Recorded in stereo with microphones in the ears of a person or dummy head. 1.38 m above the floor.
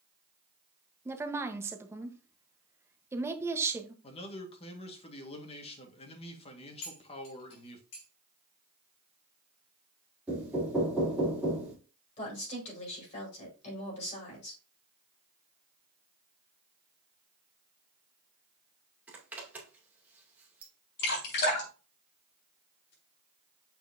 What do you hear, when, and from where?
1.1 s a woman speaking: 15° right (ahead or behind), 1.1 m
4.0 s a man speaking: 30° left (ahead or behind), 1.7 m
6.8 s cutlery clinking: 70° left (ahead or behind), 4.5 m
10.3 s knocking: 5° right (ahead or behind), 3 m
12.2 s a woman speaking: 35° left (ahead or behind), 4.5 m
19.1 s a zipper: 10° right (ahead or behind), 2.5 m
21.0 s dripping: 55° left (ahead or behind), 4 m